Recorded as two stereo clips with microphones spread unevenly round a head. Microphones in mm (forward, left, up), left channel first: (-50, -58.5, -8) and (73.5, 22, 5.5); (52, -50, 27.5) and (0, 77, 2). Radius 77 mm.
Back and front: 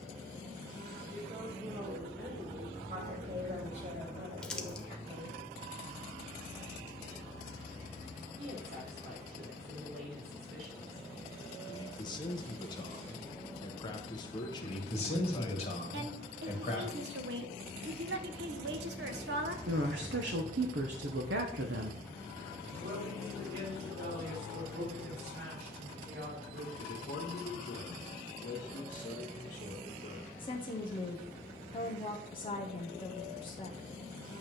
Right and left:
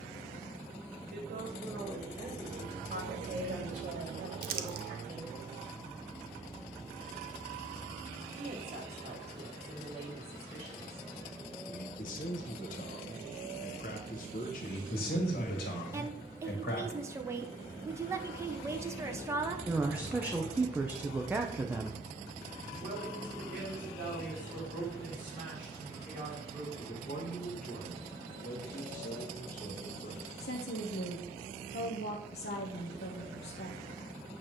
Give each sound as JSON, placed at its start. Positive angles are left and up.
{"t": 1.1, "sound": "a woman speaking", "azimuth_deg": 105, "distance_m": 1.3}
{"t": 2.9, "sound": "a woman speaking", "azimuth_deg": 85, "distance_m": 3.5}
{"t": 4.4, "sound": "crumpling", "azimuth_deg": 125, "distance_m": 0.7}
{"t": 8.4, "sound": "a woman speaking", "azimuth_deg": 70, "distance_m": 3.5}
{"t": 11.7, "sound": "a man speaking", "azimuth_deg": -85, "distance_m": 1.2}
{"t": 14.6, "sound": "a man speaking", "azimuth_deg": -100, "distance_m": 1.8}
{"t": 15.9, "sound": "a woman speaking", "azimuth_deg": 40, "distance_m": 1.2}
{"t": 19.7, "sound": "a woman speaking", "azimuth_deg": 30, "distance_m": 0.8}
{"t": 22.7, "sound": "a man speaking", "azimuth_deg": 85, "distance_m": 4.0}
{"t": 26.8, "sound": "a man speaking", "azimuth_deg": -115, "distance_m": 1.7}
{"t": 30.4, "sound": "a woman speaking", "azimuth_deg": -90, "distance_m": 0.9}